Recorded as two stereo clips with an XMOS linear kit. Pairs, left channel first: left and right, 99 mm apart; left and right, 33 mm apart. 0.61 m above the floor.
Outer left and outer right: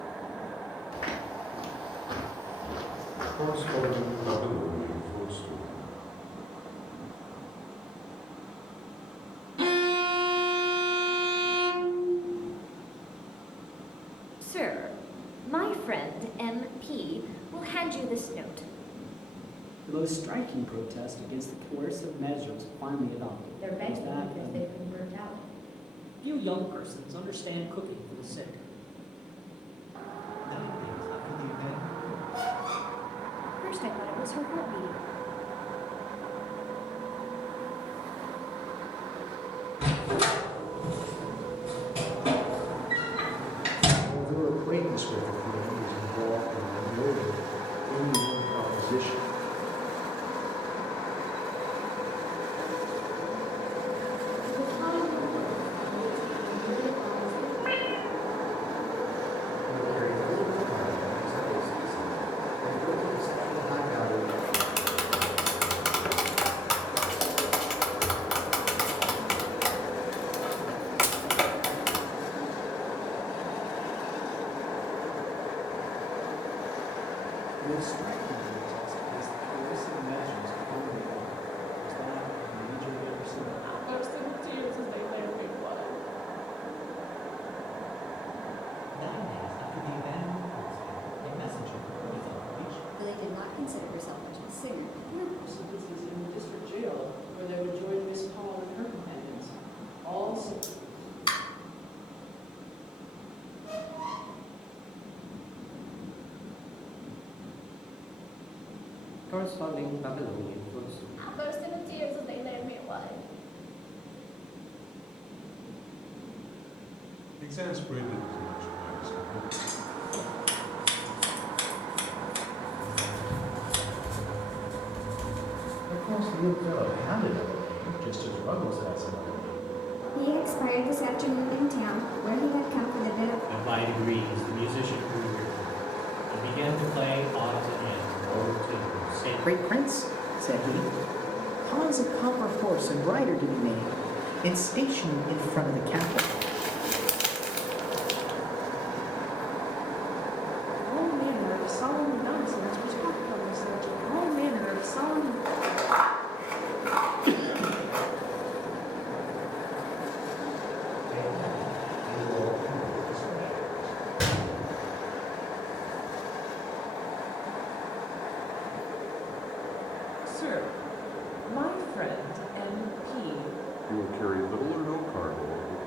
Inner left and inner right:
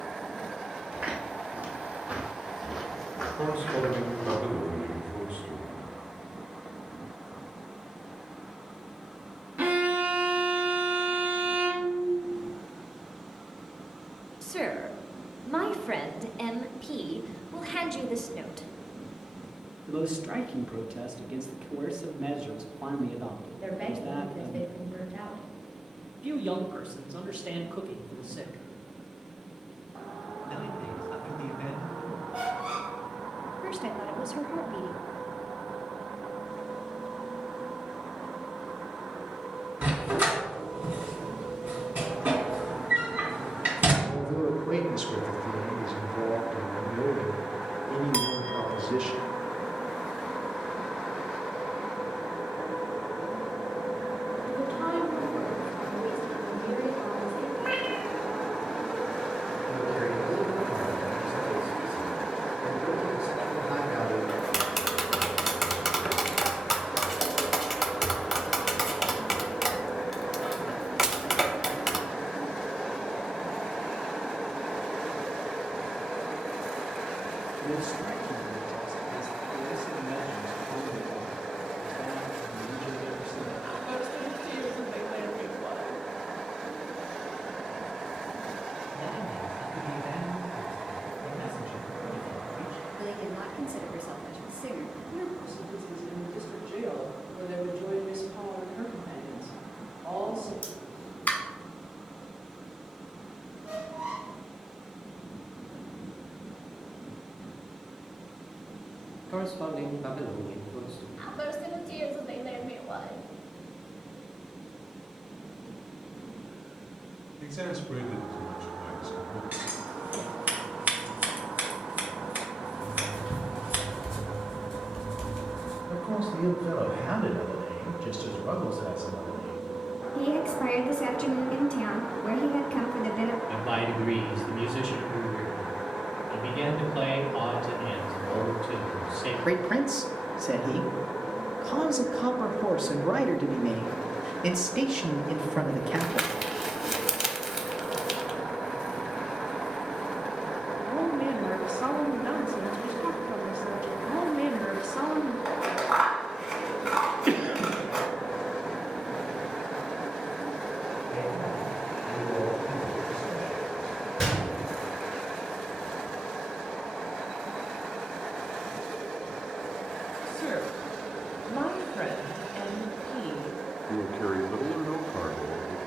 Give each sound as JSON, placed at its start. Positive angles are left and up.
{"t": 0.9, "sound": "footsteps", "side_deg": -60, "distance_m": 2.0}
{"t": 3.4, "sound": "a man speaking", "side_deg": -50, "distance_m": 1.3}
{"t": 9.6, "sound": "a violin", "side_deg": -60, "distance_m": 0.8}
{"t": 14.4, "sound": "a woman speaking", "side_deg": 15, "distance_m": 0.6}
{"t": 19.9, "sound": "a man speaking", "side_deg": -30, "distance_m": 0.9}
{"t": 23.6, "sound": "a woman speaking", "side_deg": -25, "distance_m": 2.0}
{"t": 26.2, "sound": "a man speaking", "side_deg": -40, "distance_m": 1.0}
{"t": 30.4, "sound": "a man speaking", "side_deg": 35, "distance_m": 1.2}
{"t": 32.3, "sound": "a squeak", "side_deg": -45, "distance_m": 2.0}
{"t": 33.6, "sound": "a woman speaking", "side_deg": -20, "distance_m": 0.6}
{"t": 39.8, "sound": "a dog barking", "side_deg": -80, "distance_m": 2.5}
{"t": 44.0, "sound": "a man speaking", "side_deg": -20, "distance_m": 0.9}
{"t": 48.1, "sound": "a clink", "side_deg": 40, "distance_m": 1.2}
{"t": 54.5, "sound": "a woman speaking", "side_deg": -55, "distance_m": 1.5}
{"t": 57.6, "sound": "a cat meowing", "side_deg": -15, "distance_m": 1.1}
{"t": 59.7, "sound": "a man speaking", "side_deg": -35, "distance_m": 2.0}
{"t": 64.3, "sound": "tapping", "side_deg": -5, "distance_m": 0.7}
{"t": 71.0, "sound": "crushing", "side_deg": -20, "distance_m": 0.5}
{"t": 77.6, "sound": "a man speaking", "side_deg": -40, "distance_m": 1.2}
{"t": 83.6, "sound": "a woman speaking", "side_deg": -35, "distance_m": 0.9}
{"t": 88.9, "sound": "a man speaking", "side_deg": -55, "distance_m": 2.0}
{"t": 93.0, "sound": "a woman speaking", "side_deg": -45, "distance_m": 1.1}
{"t": 95.4, "sound": "a woman speaking", "side_deg": -80, "distance_m": 2.5}
{"t": 100.6, "sound": "a pop", "side_deg": 55, "distance_m": 1.5}
{"t": 103.6, "sound": "a squeak", "side_deg": -75, "distance_m": 2.5}
{"t": 109.3, "sound": "a man speaking", "side_deg": 15, "distance_m": 0.7}
{"t": 111.2, "sound": "a woman speaking", "side_deg": 15, "distance_m": 1.0}
{"t": 117.4, "sound": "a man speaking", "side_deg": -25, "distance_m": 1.0}
{"t": 119.5, "sound": "scissors", "side_deg": -65, "distance_m": 1.4}
{"t": 122.8, "sound": "writing", "side_deg": 0, "distance_m": 3.0}
{"t": 125.9, "sound": "a man speaking", "side_deg": -50, "distance_m": 2.0}
{"t": 130.2, "sound": "a woman speaking", "side_deg": 40, "distance_m": 1.0}
{"t": 133.5, "sound": "a man speaking", "side_deg": -20, "distance_m": 1.6}
{"t": 139.4, "sound": "a man speaking", "side_deg": -20, "distance_m": 0.7}
{"t": 145.9, "sound": "crumpling", "side_deg": -10, "distance_m": 0.9}
{"t": 150.9, "sound": "a woman speaking", "side_deg": -45, "distance_m": 0.9}
{"t": 154.1, "sound": "a woman speaking", "side_deg": -20, "distance_m": 0.9}
{"t": 155.4, "sound": "scissors", "side_deg": -15, "distance_m": 1.1}
{"t": 157.3, "sound": "a cough", "side_deg": -50, "distance_m": 0.8}
{"t": 161.1, "sound": "a man speaking", "side_deg": 0, "distance_m": 3.0}
{"t": 164.2, "sound": "a gunshot", "side_deg": 0, "distance_m": 2.5}
{"t": 170.3, "sound": "a woman speaking", "side_deg": 25, "distance_m": 0.7}
{"t": 173.9, "sound": "a man speaking", "side_deg": 25, "distance_m": 0.6}